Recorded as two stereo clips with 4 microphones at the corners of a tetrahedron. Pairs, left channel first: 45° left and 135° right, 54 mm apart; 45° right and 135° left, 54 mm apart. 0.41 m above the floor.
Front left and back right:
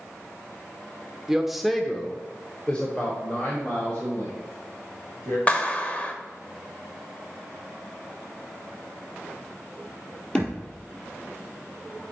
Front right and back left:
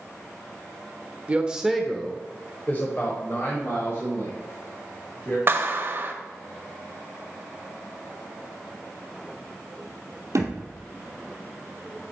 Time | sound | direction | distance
1.3 | a man speaking | 150° left | 1.0 m
5.5 | a clap | 105° left | 1.0 m
10.3 | a thud | 120° left | 2.5 m